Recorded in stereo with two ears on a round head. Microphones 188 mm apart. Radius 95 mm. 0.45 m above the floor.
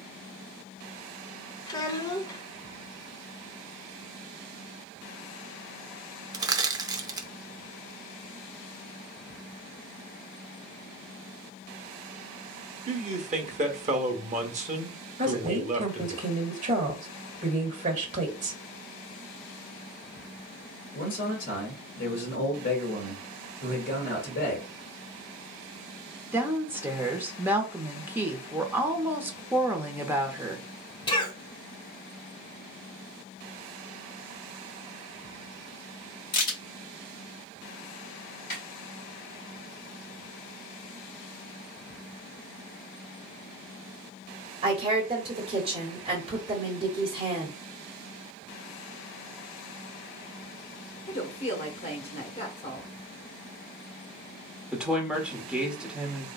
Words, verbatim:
Mommy. Do you think that fellow Munson, Presently, Temperance came in with Charles, bringing fresh plates. Once on a time, there was an old beggar woman who had gone out to beg. Downstairs, Malcolm and Keith were almost quarreling about her. I carried them to the kitchen and put them in Dickie's hand. I don't feel like playing tonight, that's all. The toy merchant gazed at him in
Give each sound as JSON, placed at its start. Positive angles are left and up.
{"t": 1.7, "sound": "a child speaking", "side_deg": 20, "distance_m": 0.7}
{"t": 6.3, "sound": "crushing", "side_deg": -20, "distance_m": 0.6}
{"t": 12.9, "sound": "a man speaking", "side_deg": -35, "distance_m": 1.0}
{"t": 15.2, "sound": "a woman speaking", "side_deg": -35, "distance_m": 1.5}
{"t": 20.9, "sound": "a man speaking", "side_deg": 45, "distance_m": 2.0}
{"t": 26.3, "sound": "a woman speaking", "side_deg": -10, "distance_m": 0.9}
{"t": 31.1, "sound": "a cough", "side_deg": 20, "distance_m": 0.9}
{"t": 36.3, "sound": "a crack", "side_deg": 40, "distance_m": 2.0}
{"t": 38.5, "sound": "a snare drum", "side_deg": 40, "distance_m": 2.0}
{"t": 44.6, "sound": "a woman speaking", "side_deg": -30, "distance_m": 1.6}
{"t": 51.1, "sound": "a woman speaking", "side_deg": 30, "distance_m": 1.1}
{"t": 54.7, "sound": "a woman speaking", "side_deg": -5, "distance_m": 1.3}